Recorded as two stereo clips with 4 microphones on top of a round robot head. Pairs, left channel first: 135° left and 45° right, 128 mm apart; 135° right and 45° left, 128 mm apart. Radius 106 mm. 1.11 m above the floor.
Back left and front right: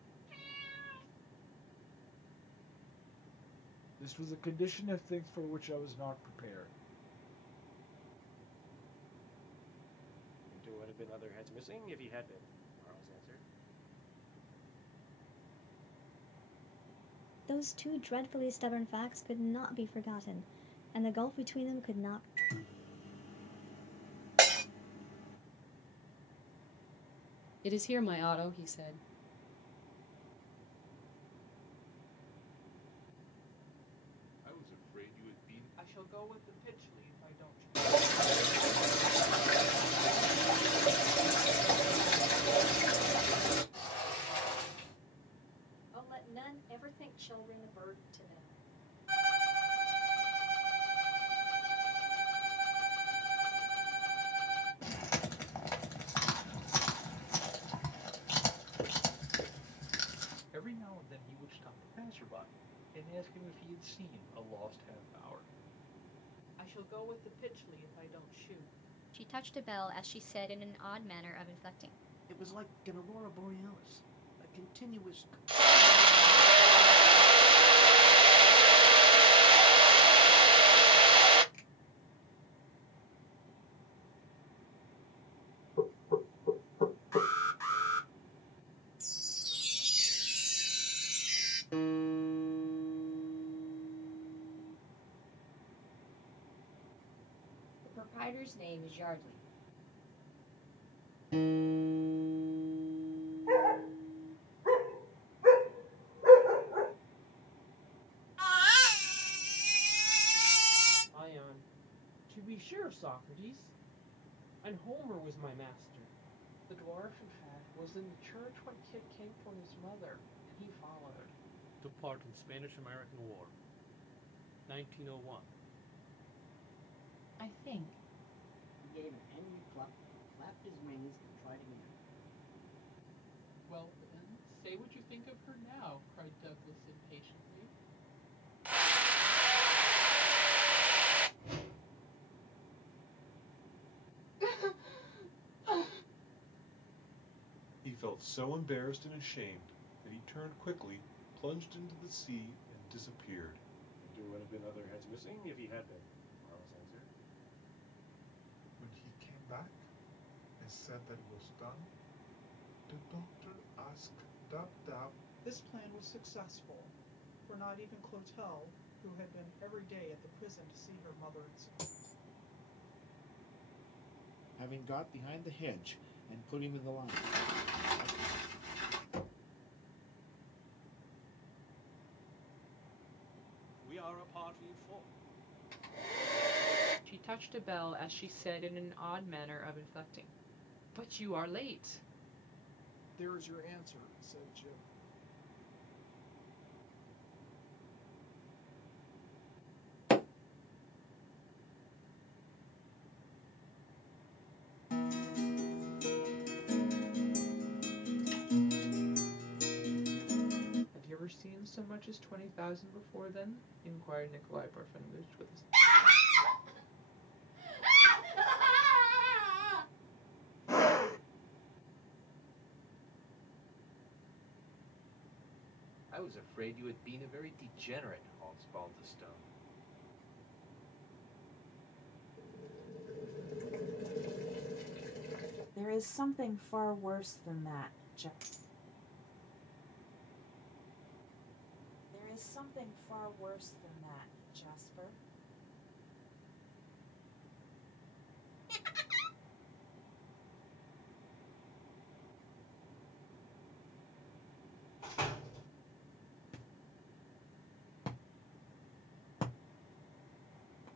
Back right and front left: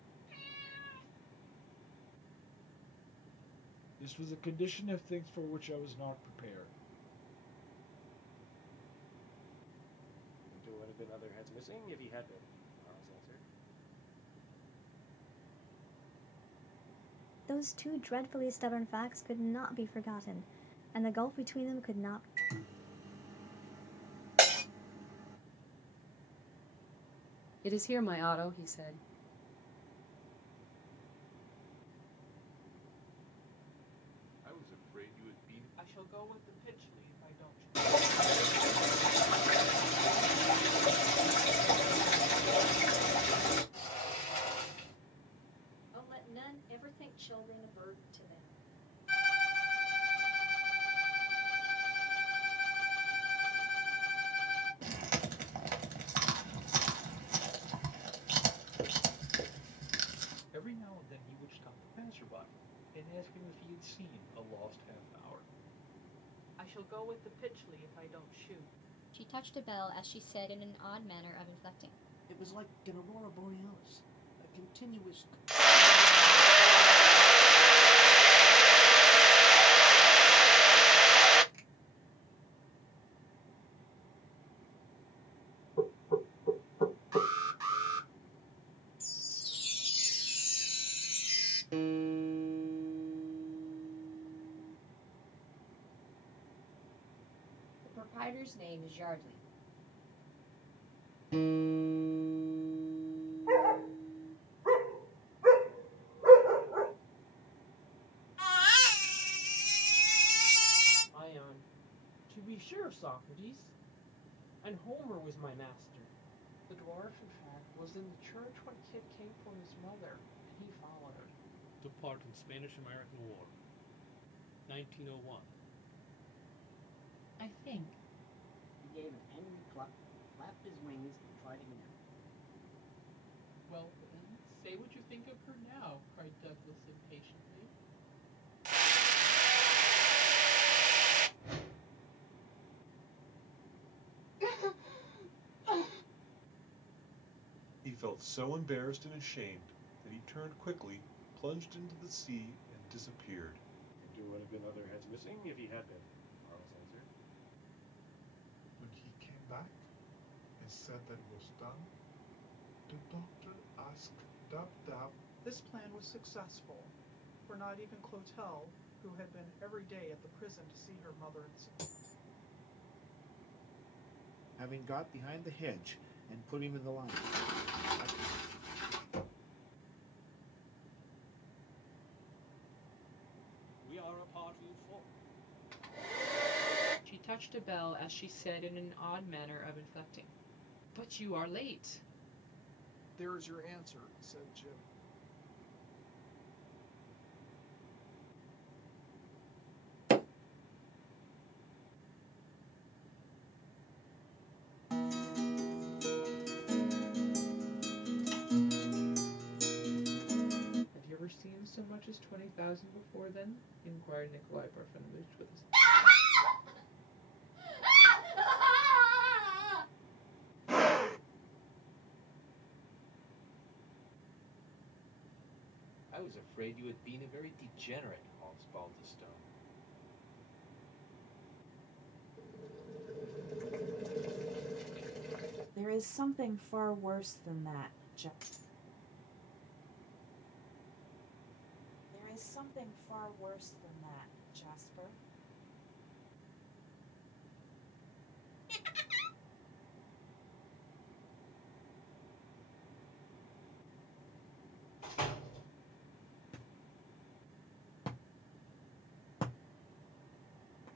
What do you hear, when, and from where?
0.3 s a cat meowing: 130° right, 0.7 m
4.0 s a man speaking: 155° right, 0.6 m
10.5 s a man speaking: 120° right, 0.7 m
17.5 s a woman speaking: 155° left, 0.5 m
22.4 s a microwave: 110° left, 0.9 m
24.4 s breaking glass: 10° left, 1.0 m
27.6 s a woman speaking: 155° left, 0.6 m
34.4 s a man speaking: 120° left, 0.9 m
35.8 s a woman speaking: 170° right, 1.9 m
37.8 s dripping: 175° right, 1.3 m
43.7 s a sliding door: 175° right, 1.9 m
45.9 s a woman speaking: 165° right, 1.9 m
49.1 s a violin: 115° right, 0.9 m
54.8 s chewing: 65° left, 0.7 m
60.5 s a man speaking: 125° right, 1.5 m
66.6 s a woman speaking: 120° left, 1.1 m
69.1 s a woman speaking: 145° right, 0.6 m
72.3 s a man speaking: 150° right, 0.9 m
75.5 s a scream: 40° right, 0.8 m
81.5 s a finger snap: 115° left, 1.0 m
85.8 s knocking: 175° left, 0.7 m
87.1 s an alarm: 85° left, 1.4 m
89.0 s a chime: 130° right, 0.7 m
91.7 s a guitar: 60° left, 0.7 m
97.8 s a woman speaking: 95° left, 1.1 m
101.3 s a guitar: straight ahead, 1.2 m
103.5 s a dog barking: 20° right, 0.9 m
108.4 s a baby crying: 125° right, 1.9 m
111.1 s a man speaking: 90° right, 0.7 m
116.7 s a woman speaking: 145° right, 1.8 m
121.8 s a man speaking: 120° right, 0.5 m
127.4 s a woman speaking: 150° right, 0.8 m
128.8 s a man speaking: 155° left, 0.8 m
133.7 s a woman speaking: 170° right, 2 m
138.7 s a scream: 35° left, 0.6 m
141.4 s a whoosh: 10° right, 1.0 m
144.4 s a gasp: 170° right, 1.2 m
147.8 s a man speaking: 100° left, 1.1 m
154.0 s a man speaking: 165° right, 1.5 m
158.8 s a man speaking: 175° right, 2 m
165.4 s a woman speaking: 145° left, 1.1 m
171.8 s a dropped coin: 170° right, 1.6 m
174.6 s a man speaking: 110° left, 0.9 m
177.1 s crumpling: straight behind, 1.9 m
179.1 s knocking: 175° right, 1.6 m
183.8 s a man speaking: 135° right, 0.8 m
185.7 s a hair dryer: 145° left, 1.0 m
187.1 s a woman speaking: 120° right, 0.7 m
193.2 s a woman speaking: 140° left, 0.5 m
200.1 s hammering: 55° left, 0.8 m
204.9 s a guitar: 135° left, 0.7 m
210.9 s a woman speaking: 135° right, 1.3 m
215.7 s a scream: 10° right, 0.7 m
220.7 s a scream: 135° left, 0.7 m
226.1 s a man speaking: 120° right, 1.6 m
232.4 s boiling: 135° left, 1.1 m
235.8 s a woman speaking: 60° left, 0.5 m
238.4 s a dropped coin: 80° right, 0.5 m
242.1 s a woman speaking: 175° right, 1.9 m
248.7 s laughter: 160° right, 0.8 m
255.0 s a door slam: 160° right, 1.8 m
256.5 s a thud: straight behind, 0.5 m